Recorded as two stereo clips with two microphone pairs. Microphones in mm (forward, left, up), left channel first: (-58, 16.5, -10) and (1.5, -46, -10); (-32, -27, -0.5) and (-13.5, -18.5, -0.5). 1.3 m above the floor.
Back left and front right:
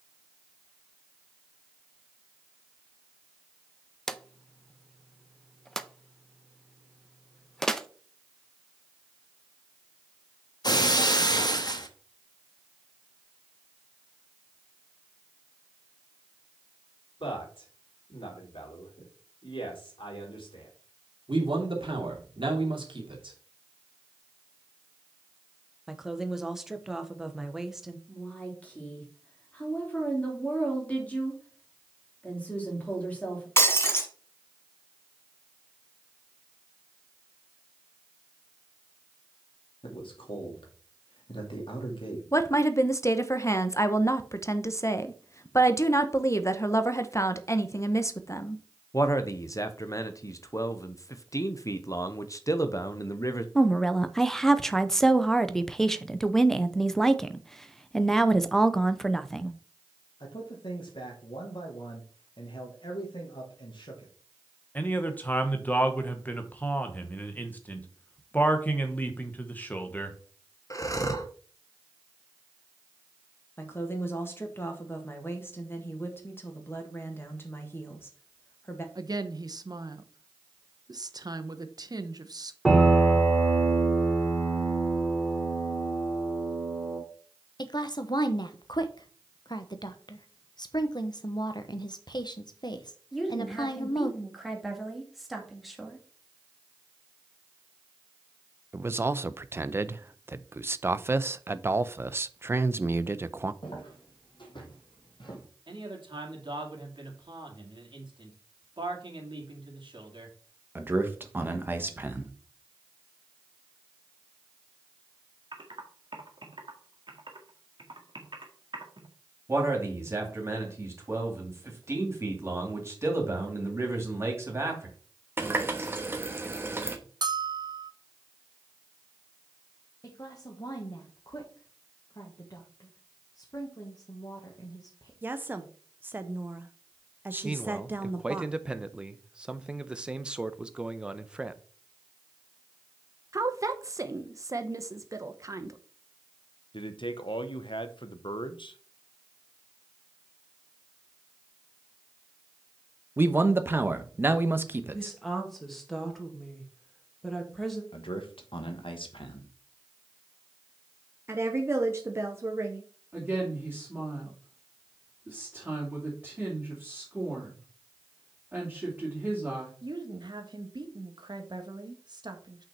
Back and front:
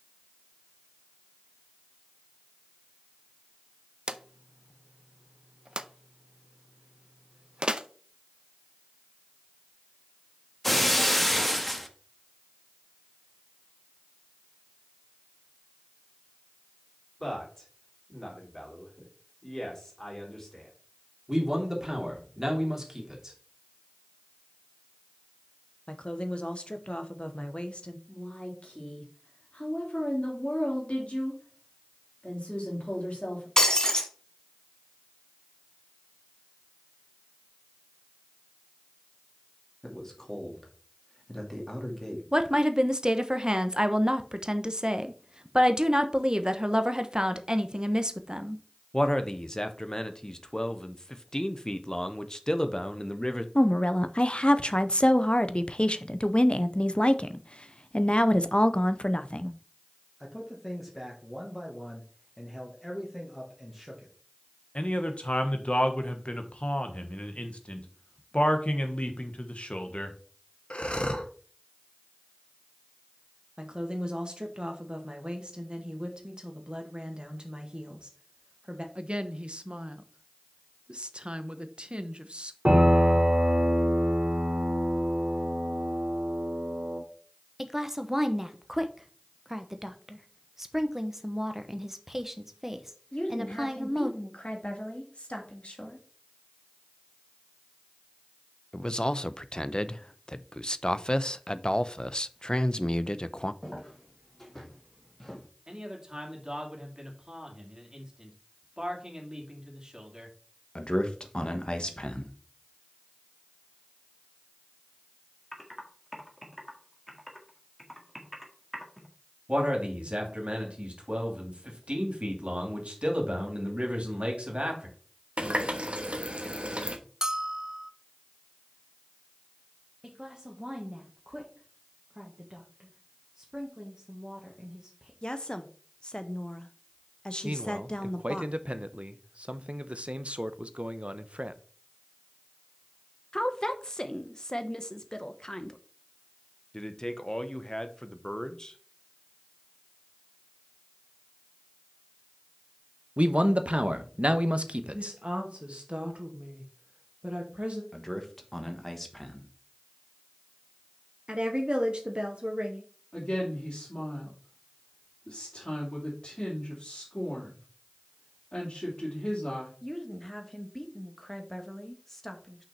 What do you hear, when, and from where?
4.1 s a drawer: 55° left, 0.5 m
10.6 s breaking glass: 130° left, 0.9 m
17.2 s a man speaking: 145° left, 3 m
21.3 s a man speaking: 40° right, 2.5 m
25.9 s a woman speaking: 130° right, 1.0 m
28.1 s a woman speaking: 150° right, 3 m
33.6 s breaking glass: straight behind, 1.5 m
39.8 s a man speaking: 140° left, 2.5 m
42.3 s a woman speaking: 80° left, 0.8 m
48.9 s a man speaking: 170° left, 0.7 m
53.5 s a woman speaking: 140° right, 0.6 m
60.2 s a man speaking: 125° left, 1.5 m
64.8 s a man speaking: 155° right, 1.3 m
70.7 s breathing: 175° right, 1.0 m
73.6 s a woman speaking: 75° left, 1.7 m
79.0 s a woman speaking: 5° right, 0.8 m
82.7 s a piano: 50° left, 3 m
87.6 s a woman speaking: 105° left, 1.0 m
93.1 s a woman speaking: 135° right, 2 m
98.7 s a man speaking: 110° right, 0.5 m
103.6 s footsteps: 135° left, 3.5 m; by 105.5 s 145° left, 2.5 m
105.7 s a man speaking: 30° right, 2.5 m
110.8 s a man speaking: 110° right, 1.3 m
115.5 s typing on a keyboard: 65° right, 1.7 m
119.5 s a man speaking: 10° left, 2.5 m
125.4 s a running tap: 15° left, 1.0 m
127.2 s a bell: 30° right, 0.5 m
130.0 s a woman speaking: 90° left, 1.4 m
135.2 s a woman speaking: 110° right, 0.7 m
137.4 s a man speaking: 35° left, 0.6 m
143.3 s a woman speaking: 100° right, 0.6 m
146.7 s a man speaking: 155° left, 0.8 m
153.2 s a man speaking: 20° left, 0.8 m
154.9 s a woman speaking: 45° left, 2 m
157.9 s a man speaking: 130° left, 1.4 m
161.3 s a woman speaking: 5° left, 0.8 m
163.1 s a woman speaking: 120° right, 3 m
169.8 s a woman speaking: 80° right, 1.4 m